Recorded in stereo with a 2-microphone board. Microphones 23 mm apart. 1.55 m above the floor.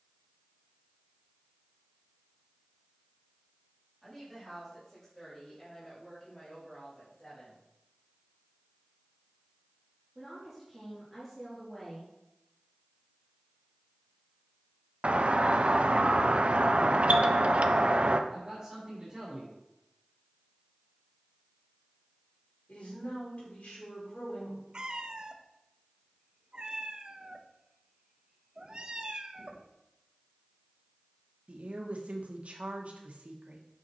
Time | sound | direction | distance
4.0 | a woman speaking | 5° left (ahead or behind) | 4 m
10.2 | a woman speaking | centre (ahead or behind) | 2.5 m
15.0 | a doorbell | 50° right (ahead or behind) | 0.7 m
18.3 | a man speaking | 15° right (ahead or behind) | 3 m
22.7 | a woman speaking | 65° left (ahead or behind) | 4.5 m
24.7 | a cat meowing | 35° right (ahead or behind) | 0.8 m
31.5 | a woman speaking | 60° right (ahead or behind) | 1.5 m